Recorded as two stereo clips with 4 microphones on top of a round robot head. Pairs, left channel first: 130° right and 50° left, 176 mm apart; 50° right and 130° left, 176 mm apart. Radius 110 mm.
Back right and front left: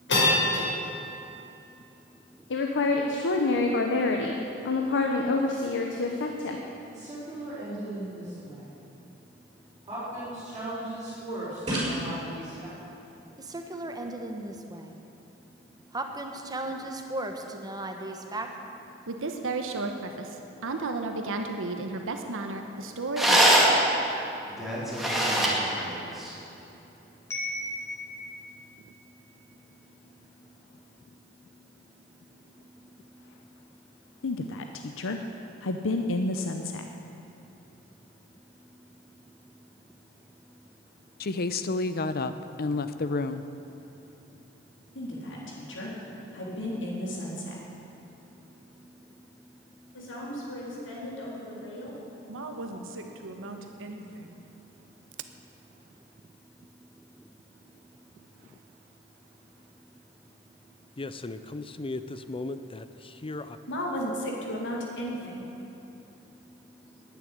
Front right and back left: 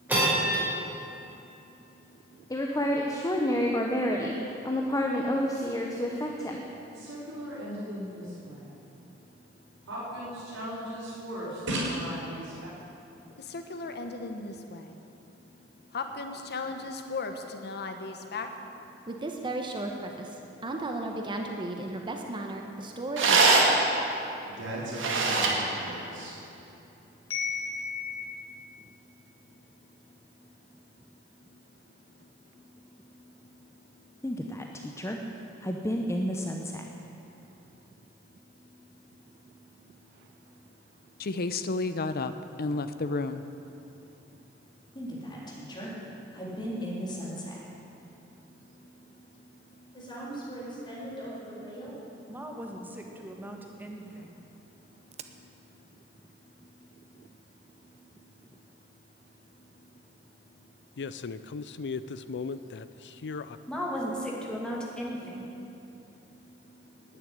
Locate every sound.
0.1 s a bell: 150° right, 5.5 m
2.5 s a woman speaking: 125° right, 1.1 m
6.9 s a woman speaking: 120° left, 5 m
11.7 s a splash: 120° left, 5 m
13.4 s a woman speaking: 20° right, 1.1 m
19.1 s a woman speaking: 65° left, 0.9 m
23.2 s a rattle: 140° left, 2 m
24.5 s a man speaking: 140° left, 4 m
27.3 s a chime: 55° right, 2.5 m
34.2 s a woman speaking: 125° right, 0.7 m
41.2 s a woman speaking: 90° right, 0.6 m
45.0 s a woman speaking: 120° right, 3.5 m
49.9 s a woman speaking: 115° right, 4.5 m
52.3 s a woman speaking: 50° left, 1.5 m
55.1 s a crack: 75° left, 0.6 m
61.0 s a man speaking: 65° right, 0.6 m
63.7 s a woman speaking: 135° right, 2.5 m